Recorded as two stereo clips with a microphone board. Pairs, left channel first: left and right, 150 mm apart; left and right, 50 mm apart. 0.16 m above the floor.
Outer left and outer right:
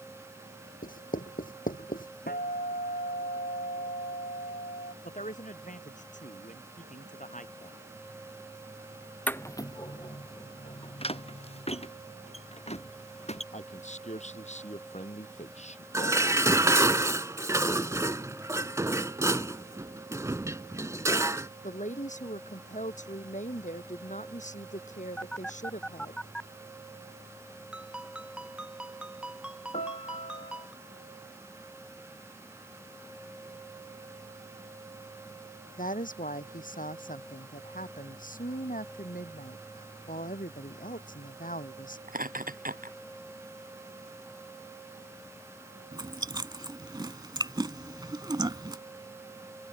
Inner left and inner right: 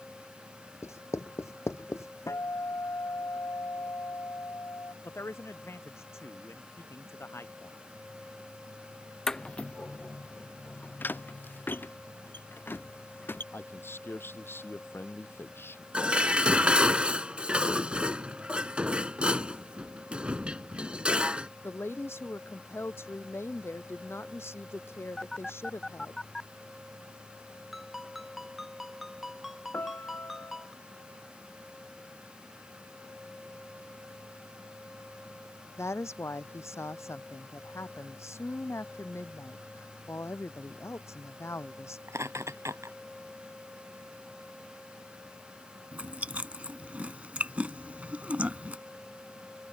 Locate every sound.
0.8 s writing: 65° left (ahead or behind)
2.3 s a guitar: 75° left (ahead or behind)
5.0 s a man speaking: 55° left (ahead or behind)
9.3 s footsteps: 10° left (ahead or behind); by 13.4 s 45° left (ahead or behind)
13.5 s a man speaking: 50° left (ahead or behind)
15.9 s dishes clattering: 20° right (ahead or behind)
21.6 s a woman speaking: 55° left (ahead or behind)
25.2 s a phone buzzing: 5° left (ahead or behind)
27.7 s a ringtone: 5° right (ahead or behind)
29.7 s a piano: 45° left (ahead or behind)
35.8 s a woman speaking: 65° left (ahead or behind)
42.1 s laughter: 70° right (ahead or behind)
45.9 s chewing: 30° right (ahead or behind)